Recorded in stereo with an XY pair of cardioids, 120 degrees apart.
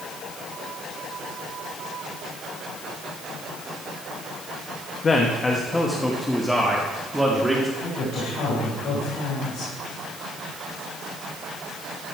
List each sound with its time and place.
5.0 s a man speaking: 30° left, 1.2 m; by 7.7 s 10° right, 2 m
7.8 s a woman speaking: 60° left, 4.5 m